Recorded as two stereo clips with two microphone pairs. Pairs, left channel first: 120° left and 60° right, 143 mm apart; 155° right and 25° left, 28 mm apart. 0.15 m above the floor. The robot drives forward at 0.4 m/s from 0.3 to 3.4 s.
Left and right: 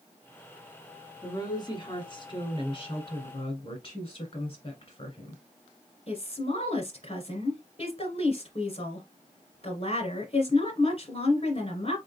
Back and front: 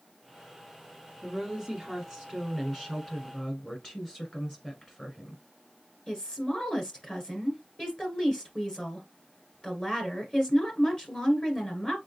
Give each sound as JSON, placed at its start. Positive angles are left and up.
{"t": 1.2, "sound": "a woman speaking", "azimuth_deg": 110, "distance_m": 1.3}
{"t": 6.1, "sound": "a woman speaking", "azimuth_deg": 155, "distance_m": 1.7}